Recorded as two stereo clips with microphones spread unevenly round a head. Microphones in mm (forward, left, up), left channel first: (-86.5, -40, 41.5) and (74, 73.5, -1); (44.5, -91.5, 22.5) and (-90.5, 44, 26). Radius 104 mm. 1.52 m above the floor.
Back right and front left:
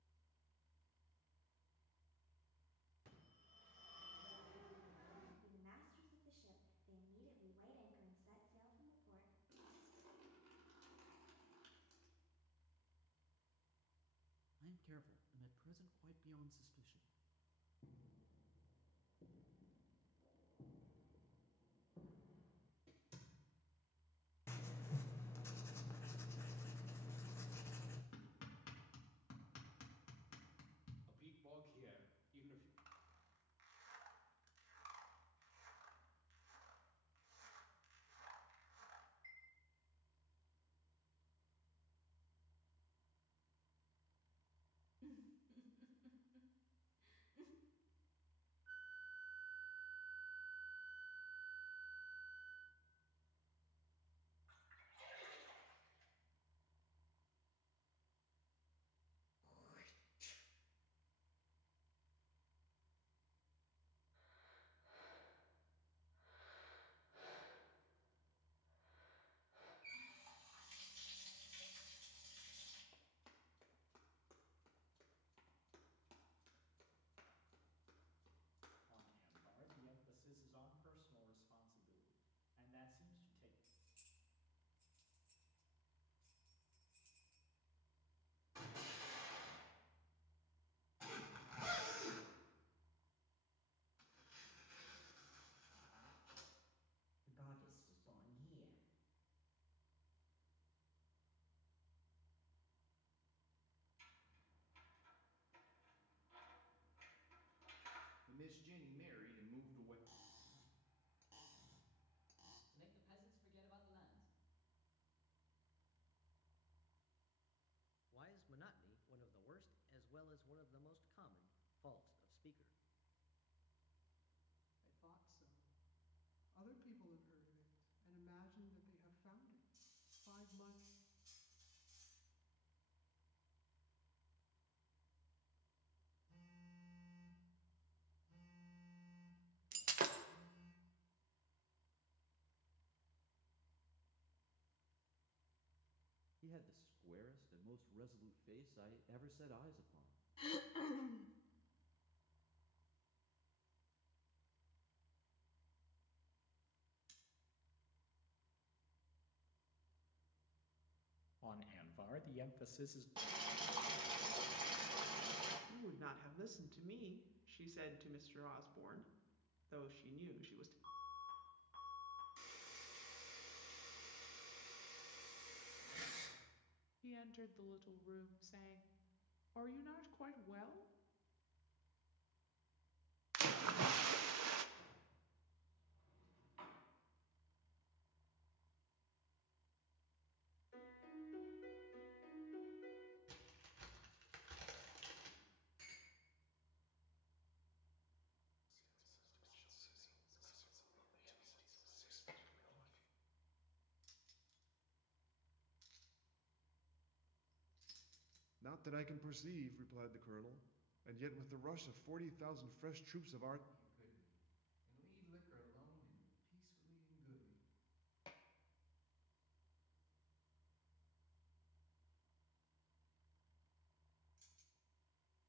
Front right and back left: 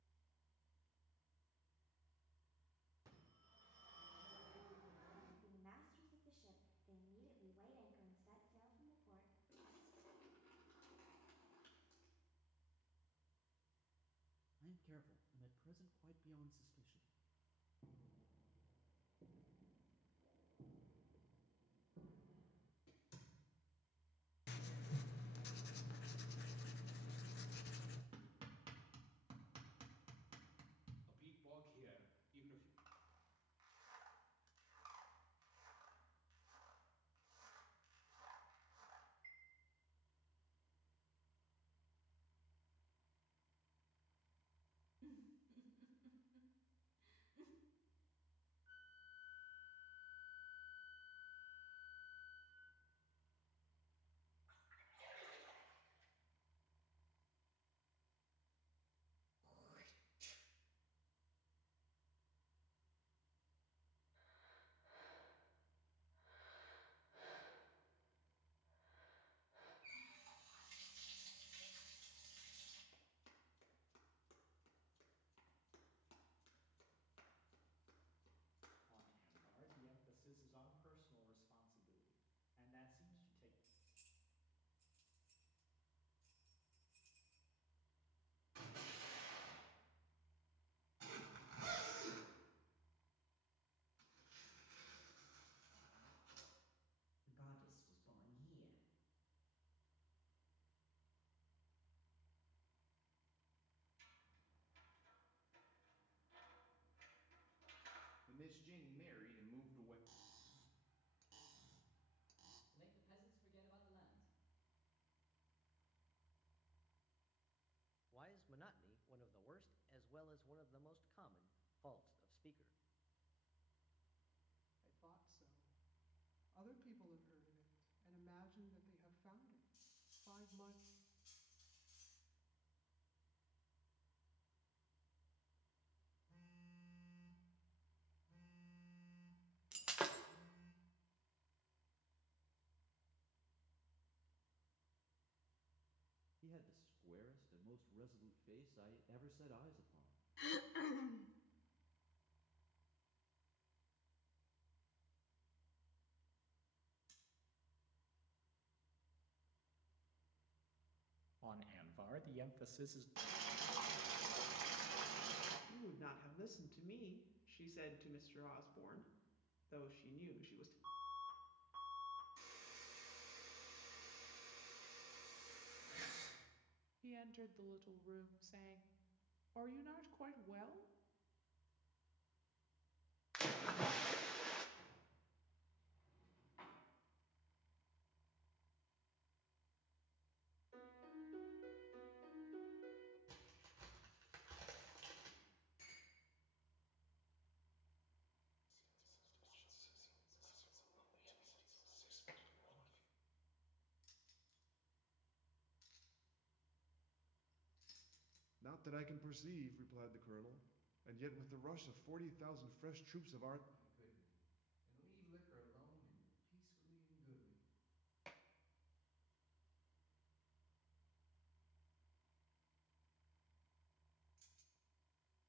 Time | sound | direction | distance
3.0 | a phone ringing | 60° left | 6.5 m
5.4 | a woman speaking | 50° left | 2 m
9.5 | a splash | 35° left | 3 m
14.6 | a woman speaking | 55° left | 0.5 m
17.8 | footsteps | 125° right | 2 m
22.9 | a crack | 30° right | 3.5 m
24.5 | writing | 75° right | 0.5 m
28.1 | hammering | 160° right | 1.9 m
31.1 | a man speaking | 95° left | 3.5 m
32.8 | a zipper | 65° left | 1.1 m
39.2 | a chime | 105° left | 2.5 m
45.0 | a giggle | 90° left | 5 m
48.7 | a flute | 60° left | 0.7 m
54.5 | a splash | 55° left | 5.5 m
59.4 | throat clearing | 175° left | 1.9 m
64.1 | breathing | 20° left | 7 m
69.8 | a running tap | 100° left | 3.5 m
72.9 | running footsteps | 60° right | 3.5 m
78.9 | a man speaking | 40° left | 4 m
83.6 | keys jangling | 85° left | 3.5 m
88.5 | an explosion | 110° left | 3.5 m
91.0 | a zipper | 115° left | 4 m
97.3 | a man speaking | 60° right | 3.5 m
104.0 | scissors | 95° left | 5.5 m
108.3 | a man speaking | 50° left | 1.3 m
110.1 | cutlery clinking | 120° left | 1.3 m
112.7 | a man speaking | 15° left | 5.5 m
118.1 | a man speaking | 130° right | 0.5 m
124.8 | a woman speaking | 140° right | 2.0 m
129.7 | cutlery clinking | 45° right | 1.7 m
136.3 | a phone buzzing | 30° left | 5.5 m
139.7 | breaking glass | 55° left | 0.6 m
146.4 | a man speaking | 80° left | 0.5 m
150.4 | throat clearing | 80° right | 0.5 m
157.1 | scissors | 60° left | 2 m
161.4 | a man speaking | 170° left | 0.7 m
163.2 | boiling | 105° left | 1.2 m
165.7 | a woman speaking | 5° left | 0.9 m
170.8 | an alarm | 55° left | 5 m
172.4 | a buzzer | 65° left | 3.5 m
177.0 | a woman speaking | straight behind | 1.0 m
183.3 | a splash | 40° left | 0.6 m
184.8 | a drawer | 30° left | 3.5 m
190.7 | a piano | 170° right | 2.5 m
193.3 | a crack | 65° left | 1.7 m
195.8 | a clink | 15° left | 3.5 m
198.7 | whispering | 105° right | 1.1 m
202.3 | dishes clattering | 85° right | 1.1 m
204.0 | keys jangling | 5° right | 1.2 m
208.6 | a man speaking | 80° left | 0.6 m
213.7 | a man speaking | 65° left | 6 m
218.3 | dishes clattering | 135° right | 0.6 m
224.4 | keys jangling | 90° left | 4.5 m